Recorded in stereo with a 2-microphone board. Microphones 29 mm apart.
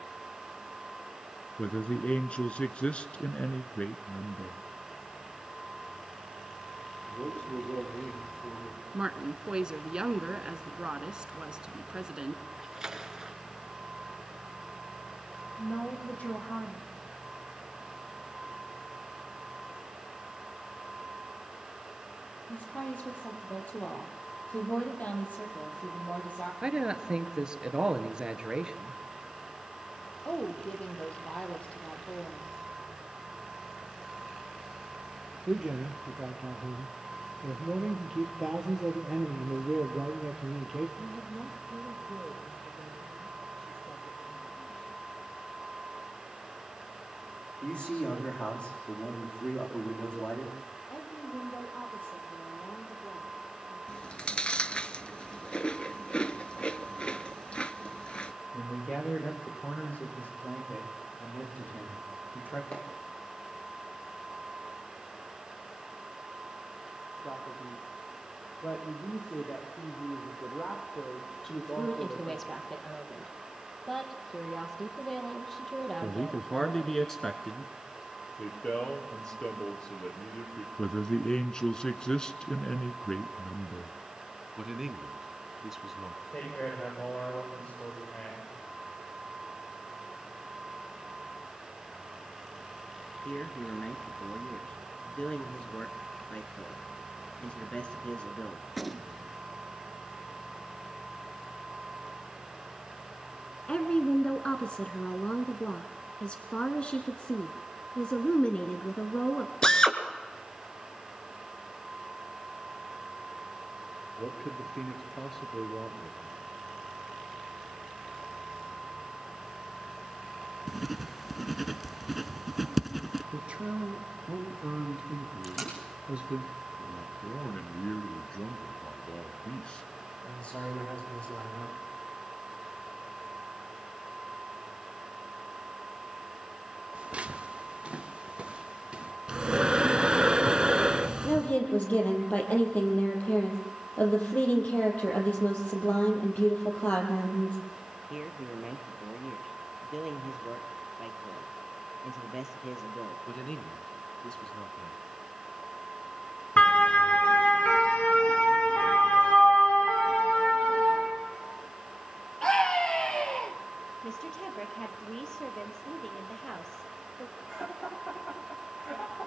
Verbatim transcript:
whether the angels exist in any great number. Martin Poyser the Younger, as the broadest, was to be president. Knowing the Johann. These parties were acceptable to all. To avoid a family circle is even more desirable. I do not think this at all an exaggeration. Oh, giving those violets to that boy. Dear Jenny, replied Calhoun, if William can keep thousands of the enemy in the rear guarding their communications, it must really good. Do you see yonder house, the one with three upper windows lighted? Every window opposite the along the block. When we gathered up the corners of his blanket and lifted him, he trembled. Socrates. But we do say that he uses the laughter to threw into the wastebasket unopened. But curiosity prevailing, she drew it out. Well, he could hardly be expected. They fell and stumbled so that neither could whether the angels exist in any great number. But in England, this was not. Take care to have all our weapons close at hand. Here he remained for four years, doing his work faithfully, and to the best of his ability. Every window opposite her along the block, as far as she could see, was illuminated with a row of... What could the Phoenix possibly want with him? The term unearned influence has been born and reared in the jungle by wild beasts. I'm sorry my husband is lying up. No hint was given, by anything in their appearance, of the fleeting character of these most sublime and beautiful cloud mountains. Here he remained for four years, doing his work faithfully, and to the best of his ability. But in England, this was not done. Mister Tebrick had three servants living in the house.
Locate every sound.
1.6 s a man speaking: 45° left (ahead or behind), 1.4 m
7.1 s a man speaking: 60° left (ahead or behind), 6.5 m
8.9 s a woman speaking: 35° right (ahead or behind), 1.6 m
12.5 s a splash: 25° right (ahead or behind), 1.7 m
15.6 s a woman speaking: 60° left (ahead or behind), 5.5 m
22.5 s a woman speaking: 60° left (ahead or behind), 5 m
26.6 s a man speaking: 30° right (ahead or behind), 2 m
30.2 s a woman speaking: 50° left (ahead or behind), 4.5 m
35.5 s a man speaking: 5° right (ahead or behind), 2.5 m
41.0 s a woman speaking: 25° left (ahead or behind), 4.5 m
47.6 s a man speaking: 40° left (ahead or behind), 7.5 m
50.9 s a woman speaking: 75° left (ahead or behind), 4.5 m
53.9 s chewing: 35° left (ahead or behind), 0.5 m
58.5 s a man speaking: 80° left, 6.5 m
62.7 s a pop: 60° left (ahead or behind), 8.5 m
67.2 s a man speaking: 75° left (ahead or behind), 4 m
71.4 s a woman speaking: 20° left (ahead or behind), 3.5 m
76.0 s a man speaking: 10° left (ahead or behind), 1.6 m
78.4 s a man speaking: 40° left (ahead or behind), 4.5 m
80.8 s a man speaking: 25° left (ahead or behind), 1.3 m
84.6 s a man speaking: 15° right (ahead or behind), 1.1 m
86.3 s a man speaking: 40° left (ahead or behind), 9.5 m
93.2 s a man speaking: 40° left (ahead or behind), 2 m
98.7 s a gunshot: 5° left (ahead or behind), 1.2 m
103.7 s a woman speaking: 40° left (ahead or behind), 1.4 m
109.6 s a drill: 30° left (ahead or behind), 2.0 m
114.2 s a man speaking: 5° left (ahead or behind), 2.5 m
120.7 s writing: 5° right (ahead or behind), 0.7 m
123.3 s a man speaking: 45° right (ahead or behind), 2.0 m
125.4 s tape being pulled: 10° left (ahead or behind), 7 m
126.8 s a man speaking: 35° left (ahead or behind), 2 m
130.2 s a man speaking: 50° left (ahead or behind), 8 m
136.9 s footsteps: 40° right (ahead or behind), 1.9 m; by 139.1 s 35° right (ahead or behind), 3.5 m
139.3 s breathing: 35° right (ahead or behind), 1.1 m
141.2 s a woman speaking: 60° left (ahead or behind), 5.5 m
148.1 s a man speaking: 10° right (ahead or behind), 2.5 m
153.3 s a man speaking: 30° left (ahead or behind), 1.7 m
156.6 s a siren: 40° left (ahead or behind), 2.5 m; by 161.1 s 60° left (ahead or behind), 7.5 m
162.4 s a scream: 30° left (ahead or behind), 2.5 m
164.0 s a woman speaking: 25° left (ahead or behind), 3 m
167.5 s laughter: 35° left (ahead or behind), 9.5 m